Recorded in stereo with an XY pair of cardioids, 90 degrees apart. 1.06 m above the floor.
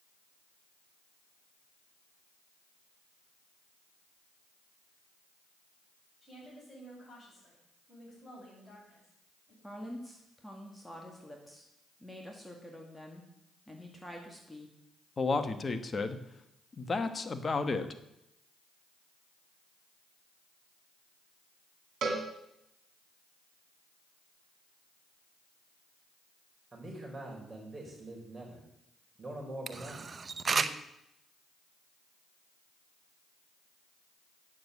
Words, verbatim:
She entered the sitting room cautiously, moving slowly in the darkness. Harlan's tongue sought his lips, made a circuit of them, and he tried to speak. Halati Tate said, "That's about it." A meeker man than this lived never, nor a more benign.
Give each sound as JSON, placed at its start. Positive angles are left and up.
{"t": 6.2, "sound": "a woman speaking", "azimuth_deg": 15, "distance_m": 7.0}
{"t": 9.6, "sound": "a woman speaking", "azimuth_deg": 10, "distance_m": 2.0}
{"t": 15.2, "sound": "a man speaking", "azimuth_deg": 30, "distance_m": 1.2}
{"t": 22.0, "sound": "a cowbell", "azimuth_deg": -70, "distance_m": 2.5}
{"t": 26.7, "sound": "a man speaking", "azimuth_deg": -25, "distance_m": 5.0}
{"t": 29.7, "sound": "a camera shutter", "azimuth_deg": -40, "distance_m": 0.6}